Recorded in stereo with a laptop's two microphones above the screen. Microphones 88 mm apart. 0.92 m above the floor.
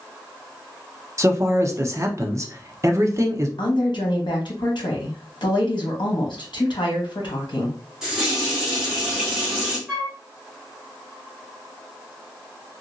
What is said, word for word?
So far as this happens, everything is... On their journey back to Portray, the ladies were almost too tired for talking.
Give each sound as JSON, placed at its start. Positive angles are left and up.
{"t": 1.2, "sound": "a man speaking", "side_deg": -35, "distance_m": 0.6}
{"t": 3.6, "sound": "a woman speaking", "side_deg": 65, "distance_m": 1.2}
{"t": 8.0, "sound": "a running tap", "side_deg": -10, "distance_m": 1.0}
{"t": 9.9, "sound": "a flute", "side_deg": 0, "distance_m": 1.6}